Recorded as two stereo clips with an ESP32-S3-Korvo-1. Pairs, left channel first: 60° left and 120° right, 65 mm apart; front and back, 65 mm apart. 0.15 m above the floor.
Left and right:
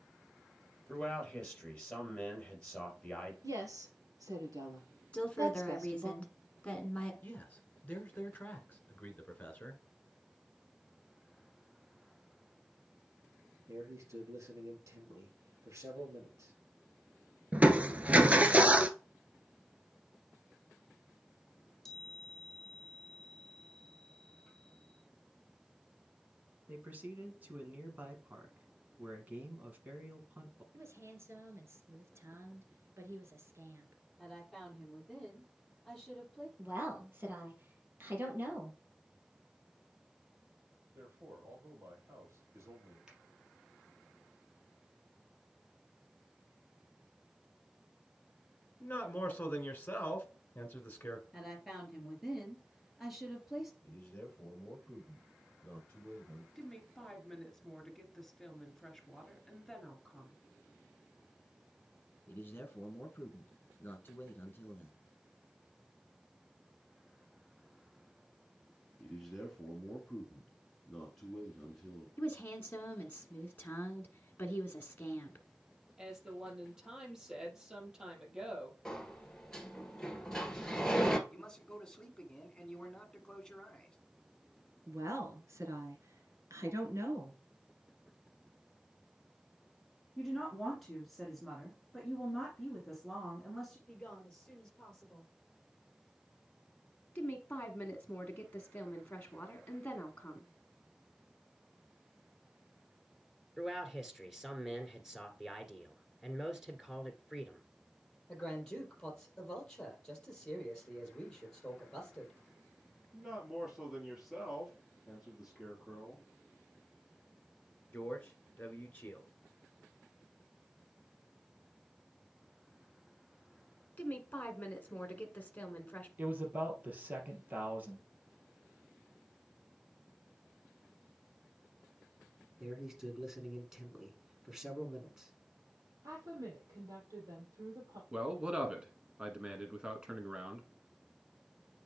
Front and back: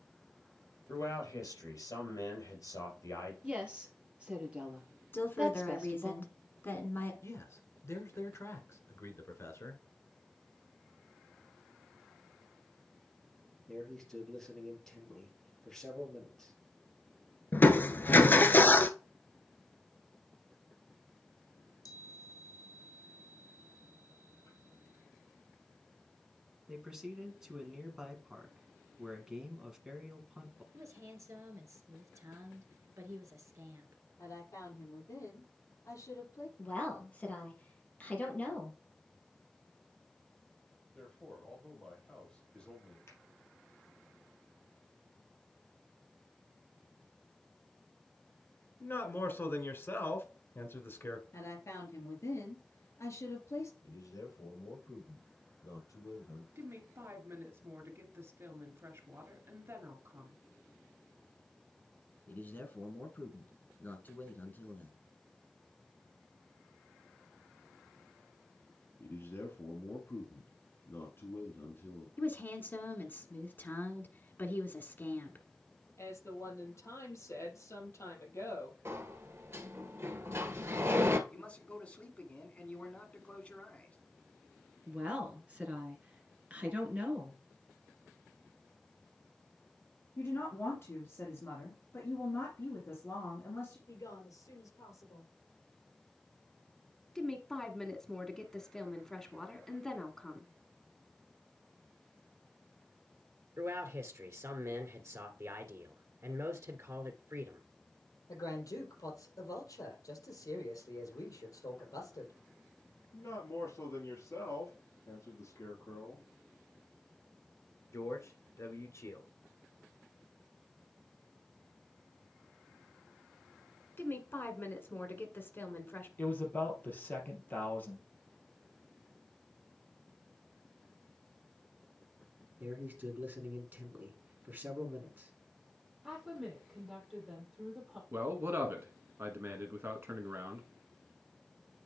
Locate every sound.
0.9 s a man speaking: 15° right, 4 m
3.4 s a woman speaking: 110° right, 3 m
5.1 s a woman speaking: 5° left, 1.8 m
7.2 s a man speaking: 5° left, 1.9 m
13.7 s a man speaking: 85° right, 3.5 m
17.5 s crushing: 55° right, 0.7 m
21.5 s a chime: 20° right, 2.5 m
26.7 s a man speaking: 115° right, 1.8 m
30.7 s a woman speaking: 155° right, 2.5 m
34.2 s a woman speaking: 30° right, 6 m
36.6 s a woman speaking: 65° right, 3.5 m
41.0 s a man speaking: 80° right, 4 m
43.1 s a finger snap: 45° right, 4 m
48.8 s a man speaking: 15° left, 1.7 m
51.3 s a woman speaking: 30° right, 3.5 m
53.8 s a man speaking: 10° right, 3.5 m
56.5 s a woman speaking: 145° left, 2 m
62.3 s a man speaking: 35° left, 2 m
69.0 s a man speaking: 20° right, 1.6 m
72.2 s a woman speaking: 25° left, 1.3 m
76.0 s a woman speaking: 40° right, 3.5 m
78.8 s a sliding door: 140° left, 1.6 m
81.3 s a man speaking: 15° left, 1.6 m
84.9 s a woman speaking: 120° right, 2.5 m
90.2 s a woman speaking: 25° right, 2 m
93.9 s a woman speaking: 15° right, 3.5 m
97.2 s a woman speaking: 75° left, 1.1 m
103.6 s a man speaking: 155° left, 2 m
108.3 s a man speaking: 20° right, 4 m
113.1 s a man speaking: 35° right, 4 m
117.9 s a man speaking: straight ahead, 1.8 m
124.0 s a woman speaking: 15° left, 1.7 m
126.2 s a man speaking: 60° right, 3.5 m
132.6 s a man speaking: 160° left, 1.9 m
136.0 s a woman speaking: 95° right, 3.5 m
138.1 s a man speaking: 175° left, 1.2 m